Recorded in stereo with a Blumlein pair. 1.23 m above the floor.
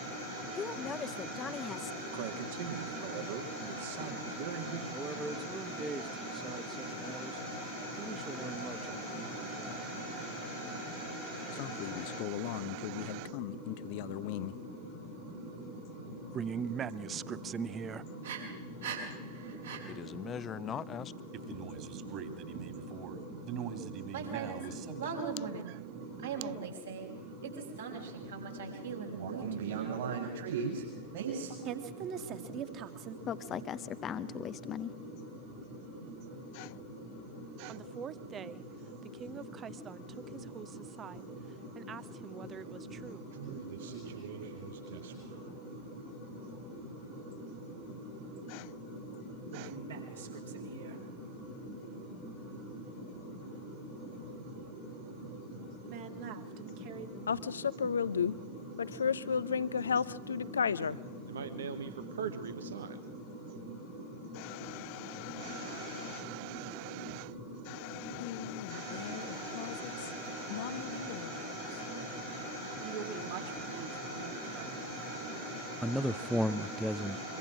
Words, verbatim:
You will notice that Johnny has... Clark continued, however, with Simon during his, however, it's early days to decide such matters, but we shall learn much on the evening. Softly we stole along until we had come into the other wing. Bringing manuscripts in here. It is a measure not asked. If the noise was great that he made before, the noise that he made like now is something. Long live women. I am only saying, it's astonishing how much I feel in the walking beyond the line of trees. Hence the necessity of toxins. Folks like us are bound to waste money. On the fourth day, the king of Khaistan took his host aside and asked him whether it was true. The situation is desperate. Manuscripts in here. Man laughed and carried them. After supper will do, but first we'll drink a health to the Kaiser. They might nail me for perjury besides. Another form of desert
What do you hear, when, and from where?
0.6 s a woman speaking: 20° left, 1.3 m
2.0 s a man speaking: 60° right, 3 m
4.9 s a man speaking: 10° right, 1.6 m
11.5 s a man speaking: 45° left, 0.9 m
16.3 s a man speaking: 25° right, 0.8 m
18.2 s breathing: 65° right, 5.5 m
19.9 s a man speaking: 25° left, 0.8 m
21.3 s a man speaking: 40° right, 3.5 m
24.1 s a woman speaking: 70° right, 6 m
29.1 s a man speaking: 55° right, 6.5 m
31.6 s a woman speaking: 35° right, 2.5 m
33.3 s a woman speaking: 30° left, 0.8 m
37.7 s a woman speaking: 25° right, 1.0 m
43.3 s a man speaking: 55° right, 7 m
49.5 s a man speaking: 65° right, 5 m
55.9 s a woman speaking: 50° right, 2.5 m
57.3 s a woman speaking: 70° left, 0.8 m
61.3 s a man speaking: 65° right, 1.1 m
68.2 s a woman speaking: 50° left, 1.2 m
72.8 s a woman speaking: 50° right, 3 m
75.8 s a man speaking: straight ahead, 0.7 m